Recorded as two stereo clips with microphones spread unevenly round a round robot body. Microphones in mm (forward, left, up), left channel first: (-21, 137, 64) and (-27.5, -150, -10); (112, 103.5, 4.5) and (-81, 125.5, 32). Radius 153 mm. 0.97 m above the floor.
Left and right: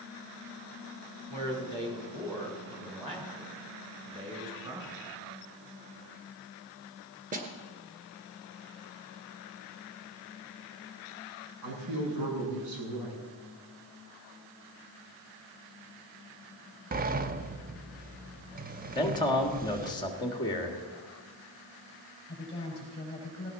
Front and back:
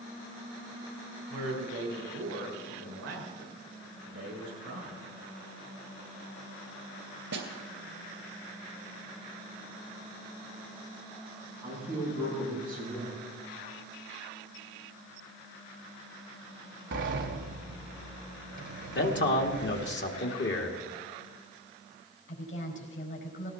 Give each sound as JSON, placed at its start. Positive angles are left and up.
{"t": 1.3, "sound": "a man speaking", "azimuth_deg": -160, "distance_m": 3.5}
{"t": 7.3, "sound": "a snare drum", "azimuth_deg": -160, "distance_m": 2.5}
{"t": 11.6, "sound": "a man speaking", "azimuth_deg": -100, "distance_m": 8.0}
{"t": 16.9, "sound": "a sliding door", "azimuth_deg": -140, "distance_m": 0.8}
{"t": 18.9, "sound": "a man speaking", "azimuth_deg": 10, "distance_m": 2.0}
{"t": 22.3, "sound": "a woman speaking", "azimuth_deg": 10, "distance_m": 5.0}